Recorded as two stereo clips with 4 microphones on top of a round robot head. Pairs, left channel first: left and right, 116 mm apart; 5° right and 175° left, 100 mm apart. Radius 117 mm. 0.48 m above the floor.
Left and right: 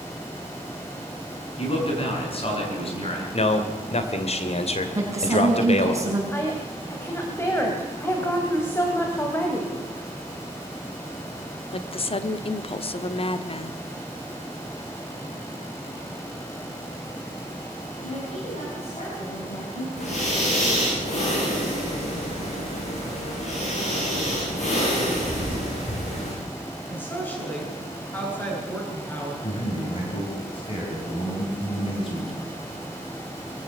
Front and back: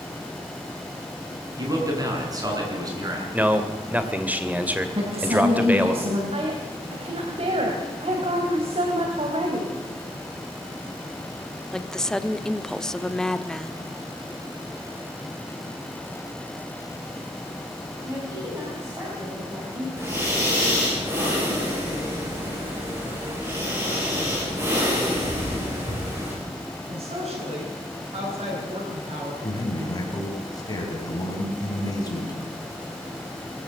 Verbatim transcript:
He looked about and saw that he was near it. No, nothing, she answered, and dropped a veil. I cannot bear it. I have gone through so much already. Like the sudden impulse of a madman.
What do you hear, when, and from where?
1.6 s a man speaking: 125° left, 7 m
3.3 s a man speaking: 105° left, 2.5 m
5.0 s a woman speaking: 150° right, 7.5 m
6.3 s a woman speaking: 160° left, 3 m
11.7 s a woman speaking: 80° left, 1.3 m
18.0 s a woman speaking: 115° left, 5.5 m
20.0 s breathing: 110° left, 8.5 m
26.9 s a woman speaking: 165° left, 9 m
29.4 s a man speaking: 50° left, 6.5 m